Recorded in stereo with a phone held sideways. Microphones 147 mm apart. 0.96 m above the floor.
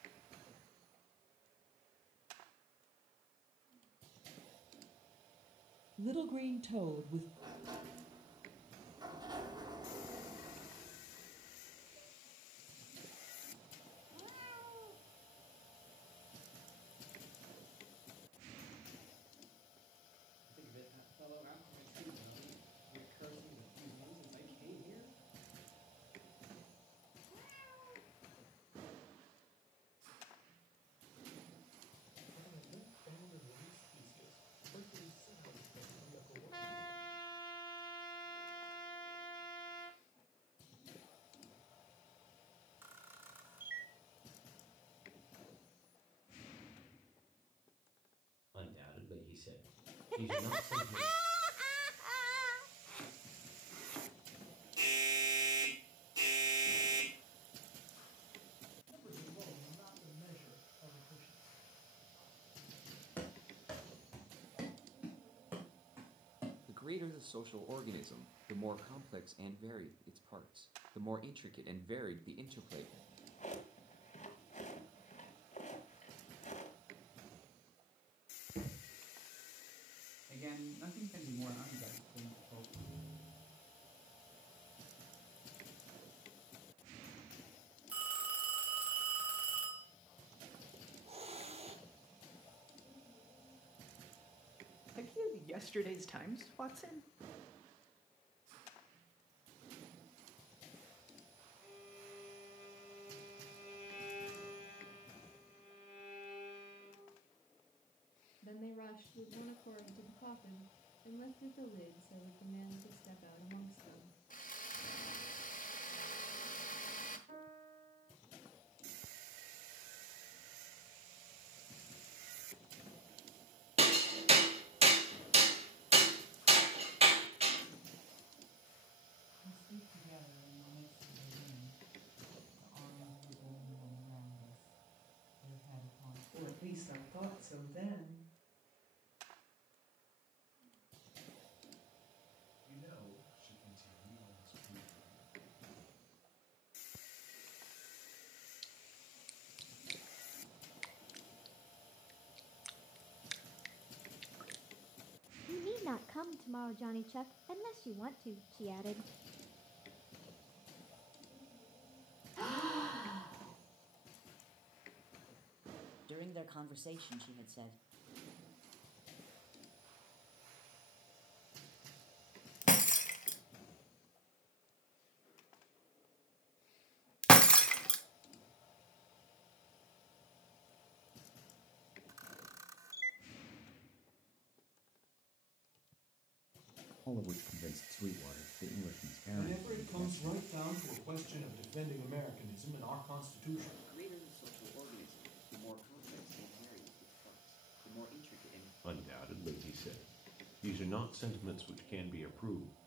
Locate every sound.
6.0 s a woman speaking: 45° right (ahead or behind), 1.0 m
7.4 s a sliding door: 25° right (ahead or behind), 1.4 m
14.1 s a cat meowing: 40° right (ahead or behind), 1.3 m
20.5 s a man speaking: 75° right (ahead or behind), 3.5 m
27.2 s a cat meowing: 70° right (ahead or behind), 5 m
32.4 s a man speaking: 35° left (ahead or behind), 4.5 m
36.5 s a trumpet: 30° left (ahead or behind), 1.5 m
42.8 s a camera shutter: 15° right (ahead or behind), 1.8 m
48.5 s a man speaking: 30° right (ahead or behind), 3.5 m
50.1 s laughter: 5° right (ahead or behind), 1.1 m
52.9 s chopping: 10° left (ahead or behind), 2.5 m
54.8 s an alarm: 30° right (ahead or behind), 3 m
58.9 s a man speaking: 5° right (ahead or behind), 6 m
63.2 s running footsteps: 15° left (ahead or behind), 3 m; by 66.6 s 20° right (ahead or behind), 4.5 m
66.7 s a man speaking: 35° right (ahead or behind), 1.1 m
72.9 s a drawer: 50° left (ahead or behind), 1.3 m
78.5 s a thud: 75° right (ahead or behind), 4 m
80.3 s a man speaking: 15° right (ahead or behind), 4 m
82.7 s a thud: 35° right (ahead or behind), 4.5 m
87.9 s a phone ringing: 5° right (ahead or behind), 3.5 m
90.7 s a hiss: 45° right (ahead or behind), 1.0 m
95.0 s a man speaking: centre (ahead or behind), 1.7 m
101.6 s a violin: 5° right (ahead or behind), 5.5 m
108.4 s a woman speaking: 75° left (ahead or behind), 1.2 m
114.3 s sawing: 65° left (ahead or behind), 1.4 m
117.3 s a piano: 70° right (ahead or behind), 4.5 m
123.8 s hammering: 45° right (ahead or behind), 1.6 m
129.4 s a woman speaking: 60° right (ahead or behind), 5 m
136.3 s a woman speaking: 70° right (ahead or behind), 4 m
142.7 s a man speaking: 70° right (ahead or behind), 5.5 m
148.6 s a splash: centre (ahead or behind), 0.8 m
155.5 s a woman speaking: 5° left (ahead or behind), 0.5 m
162.4 s a gasp: 5° left (ahead or behind), 2 m
166.1 s a man speaking: 35° right (ahead or behind), 1.1 m
172.6 s breaking glass: 60° left (ahead or behind), 0.6 m
177.2 s breaking glass: 5° left (ahead or behind), 0.7 m
182.1 s a camera shutter: 20° right (ahead or behind), 0.6 m
187.1 s a man speaking: 25° left (ahead or behind), 0.7 m
189.3 s a man speaking: 60° right (ahead or behind), 4 m
193.8 s a man speaking: 55° left (ahead or behind), 2.0 m
198.8 s a man speaking: 10° left (ahead or behind), 1.4 m